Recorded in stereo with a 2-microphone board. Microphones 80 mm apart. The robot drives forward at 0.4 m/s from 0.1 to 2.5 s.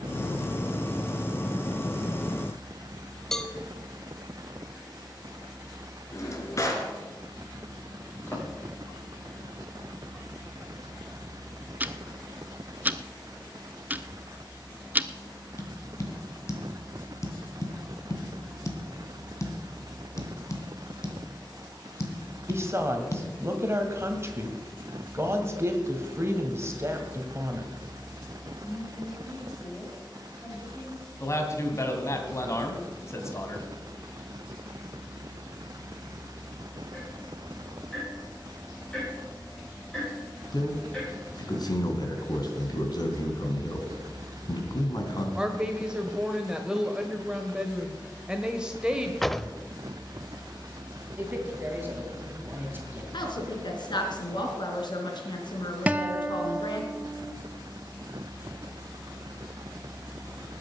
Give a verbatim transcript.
Besides, look at our country. God's gift of freedom is stamped upon it. We'll have to do better than that. Left arm, said Stoddard. It's a good signal there, of course, when to observe you from the hill. My Our babies are born in that little underground bedroom, and they stayed. They picked berries. I also think that stocks and wallflowers are much handsomer when they're tall and gray.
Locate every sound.
3.3 s a cowbell: 5° left (ahead or behind), 1.1 m
6.1 s a drawer: 40° left (ahead or behind), 2.5 m
8.2 s a thud: 35° left (ahead or behind), 6.5 m
11.8 s ticking: 20° right (ahead or behind), 0.7 m
15.6 s tapping: 40° left (ahead or behind), 2.5 m
22.5 s a woman speaking: 35° right (ahead or behind), 1.7 m
28.6 s a woman speaking: 5° left (ahead or behind), 7.5 m
31.2 s a man speaking: 35° left (ahead or behind), 2.5 m
36.9 s ticking: 5° left (ahead or behind), 7.5 m
40.5 s a man speaking: 55° left (ahead or behind), 3 m
45.4 s a woman speaking: 10° right (ahead or behind), 1.4 m
49.2 s a drawer: centre (ahead or behind), 0.6 m
51.2 s a man speaking: 25° right (ahead or behind), 3 m
53.1 s a woman speaking: 65° left (ahead or behind), 3.5 m
55.9 s a guitar: 15° right (ahead or behind), 0.8 m